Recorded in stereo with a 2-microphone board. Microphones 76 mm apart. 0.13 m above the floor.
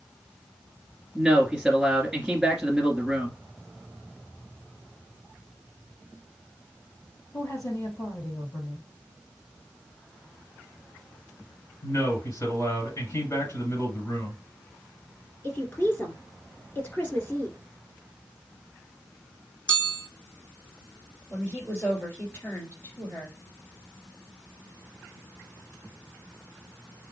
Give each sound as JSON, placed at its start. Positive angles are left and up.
{"t": 1.1, "sound": "a man speaking", "side_deg": -5, "distance_m": 2.0}
{"t": 7.3, "sound": "a woman speaking", "side_deg": 40, "distance_m": 3.0}
{"t": 11.8, "sound": "a man speaking", "side_deg": 45, "distance_m": 2.5}
{"t": 15.4, "sound": "a woman speaking", "side_deg": 25, "distance_m": 1.7}
{"t": 19.7, "sound": "a chime", "side_deg": 15, "distance_m": 0.9}
{"t": 21.3, "sound": "a woman speaking", "side_deg": 25, "distance_m": 2.5}